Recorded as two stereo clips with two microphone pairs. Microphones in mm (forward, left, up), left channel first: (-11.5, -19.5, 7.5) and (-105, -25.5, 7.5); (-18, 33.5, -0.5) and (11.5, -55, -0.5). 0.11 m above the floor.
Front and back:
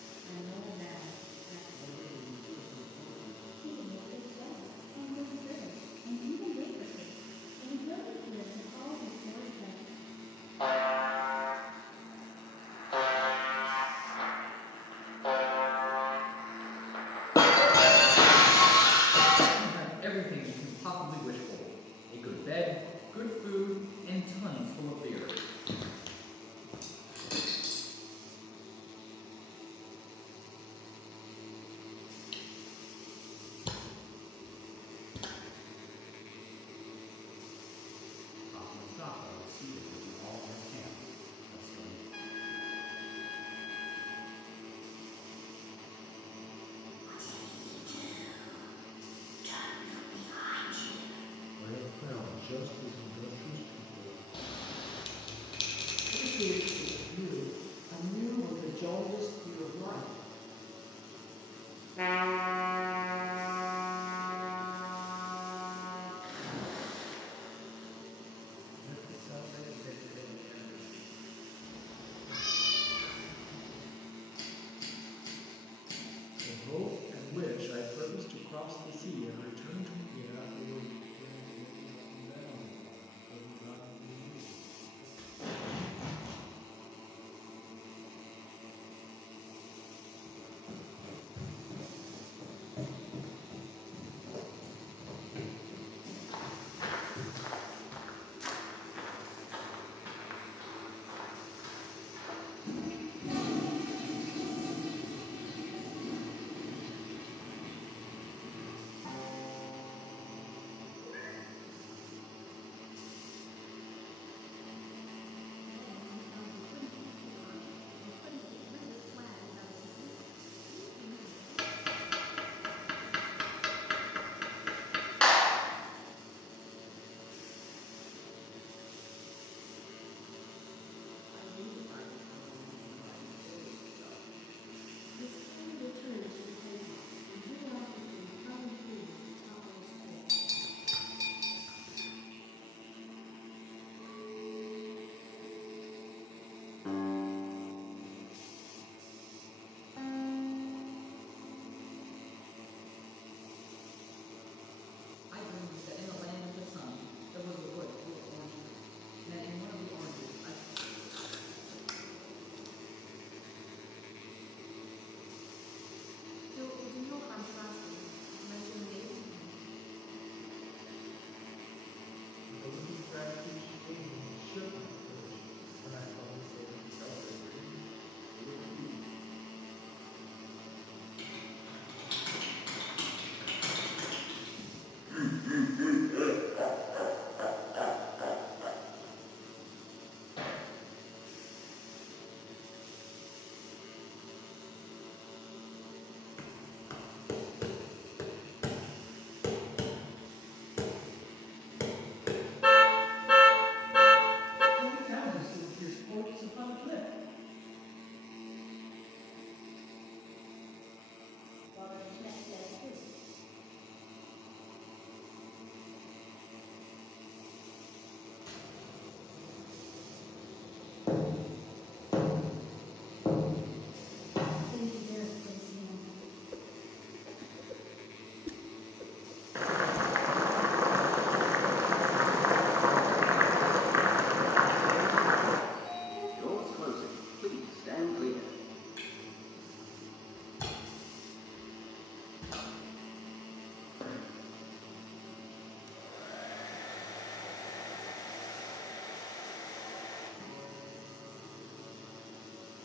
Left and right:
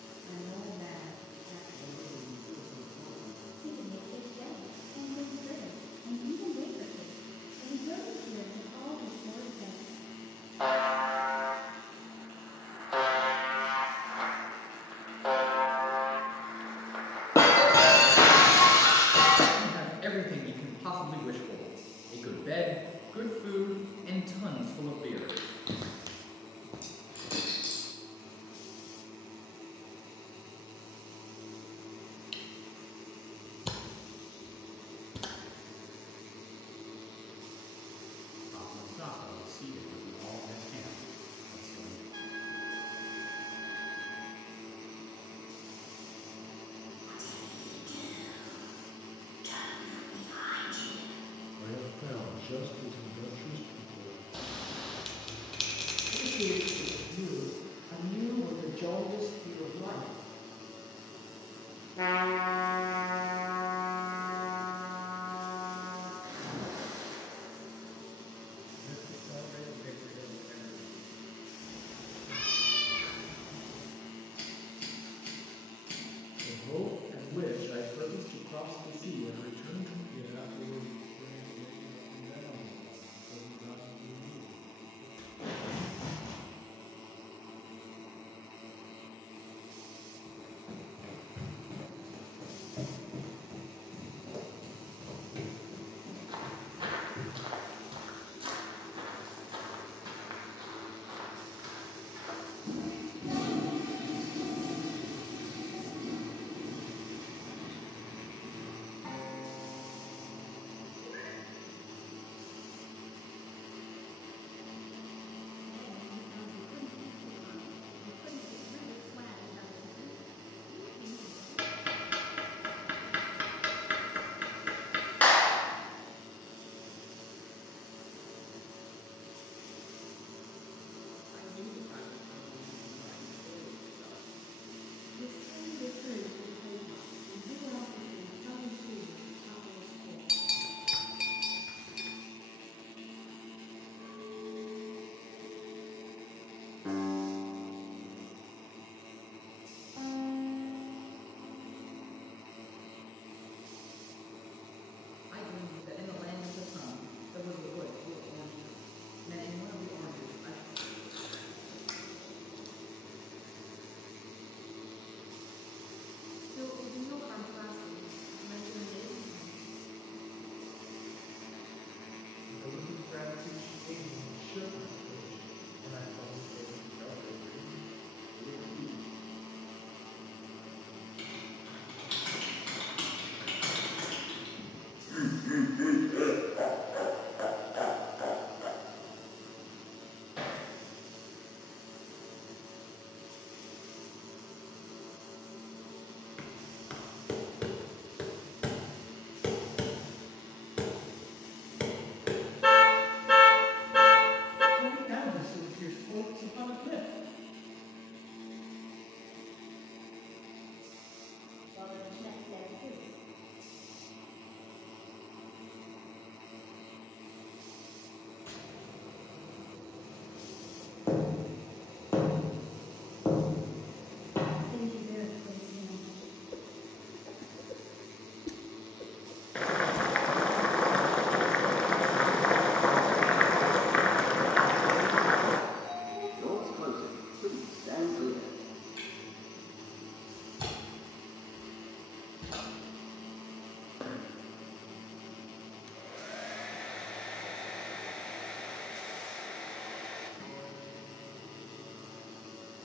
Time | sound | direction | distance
0.2 | a woman speaking | 95° right | 2.5 m
1.7 | a man speaking | 65° left | 2.5 m
3.6 | a woman speaking | 30° left | 1.8 m
10.6 | a buzzer | 15° left | 1.1 m
17.4 | breaking glass | 55° left | 0.9 m
19.6 | a man speaking | 25° left | 1.3 m
25.2 | a crack | 30° right | 1.0 m
26.8 | a dropped coin | 85° left | 2 m
32.3 | a camera shutter | 20° left | 0.9 m
38.5 | a man speaking | 5° left | 1.4 m
42.1 | a trumpet | 100° right | 1.0 m
47.1 | whispering | 65° left | 3 m
51.6 | a man speaking | 50° left | 1.2 m
54.3 | a bell | 20° left | 0.8 m
56.1 | a woman speaking | 35° left | 2.5 m
62.0 | a trumpet | 75° left | 0.8 m
66.2 | a splash | 85° right | 1.5 m
68.8 | a man speaking | 175° right | 2 m
71.6 | a cat meowing | 40° left | 0.8 m
74.3 | scissors | 40° left | 2 m
76.4 | a man speaking | 95° left | 1.2 m
80.1 | a man speaking | 15° right | 1.4 m
85.2 | tape being pulled | 65° left | 2 m
90.3 | running footsteps | 155° right | 2 m
96.3 | footsteps | 35° right | 1.9 m
102.6 | a toilet flushing | 105° right | 1.8 m
109.0 | a guitar | 20° left | 3 m
111.0 | a cat meowing | 90° left | 2 m
115.7 | a woman speaking | 165° left | 1.2 m
121.6 | ticking | 110° right | 0.9 m
125.2 | a clap | 75° left | 0.9 m
131.3 | a man speaking | 155° right | 1.4 m
135.2 | a woman speaking | 20° right | 1.5 m
140.3 | a bell | 150° right | 0.8 m
144.0 | a clink | 55° right | 1.8 m
146.8 | a guitar | 70° right | 1.7 m
150.0 | a guitar | 75° right | 1.8 m
155.3 | a man speaking | 130° right | 1.1 m
160.8 | tape being pulled | 95° left | 0.7 m
166.5 | a woman speaking | 55° right | 1.3 m
172.5 | a man speaking | 30° left | 2 m
177.0 | a man speaking | 140° right | 2.0 m
181.2 | writing | 30° left | 3 m
184.6 | laughter | 140° left | 1.3 m
190.4 | hammering | 15° left | 2.5 m
196.4 | knocking | 40° left | 0.9 m
202.6 | an alarm | 140° right | 0.8 m
204.8 | a man speaking | 170° right | 2 m
211.8 | a woman speaking | 60° right | 2.5 m
218.5 | tapping | 45° left | 1.5 m
224.7 | a woman speaking | 10° right | 1.6 m
226.2 | a whoosh | 135° left | 0.5 m
229.6 | boiling | straight behind | 0.6 m
235.7 | a sliding door | 90° right | 0.8 m
239.0 | a camera shutter | 60° right | 3 m
244.0 | a dropped coin | 15° left | 1.0 m
245.9 | a hair dryer | 30° left | 0.5 m
250.4 | a guitar | 35° left | 1.5 m